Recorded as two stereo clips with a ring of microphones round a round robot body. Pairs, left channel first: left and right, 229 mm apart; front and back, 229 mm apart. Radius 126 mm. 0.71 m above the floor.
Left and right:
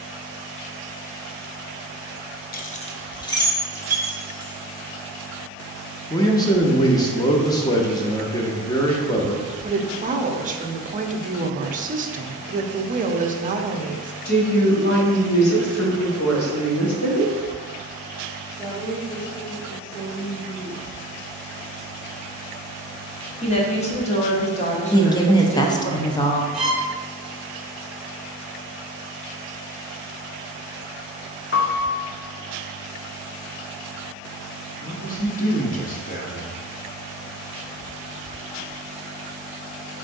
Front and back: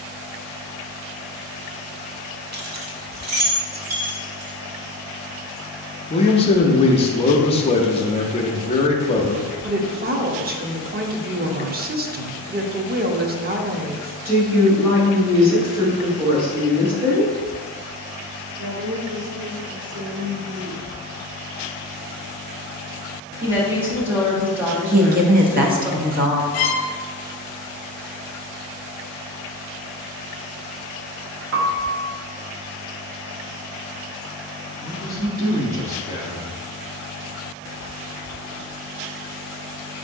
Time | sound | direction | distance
2.5 | keys jangling | 135° left | 0.5 m
6.1 | a man speaking | 35° left | 0.6 m
9.6 | a woman speaking | 140° right | 0.7 m
14.2 | a woman speaking | 100° left | 1.9 m
18.6 | a woman speaking | 175° right | 1.0 m
23.4 | a woman speaking | 105° left | 1.0 m
24.9 | a woman speaking | 155° left | 0.7 m
26.5 | a violin | straight ahead | 0.7 m
31.5 | a piano | 135° left | 0.7 m
34.8 | a man speaking | 115° left | 0.9 m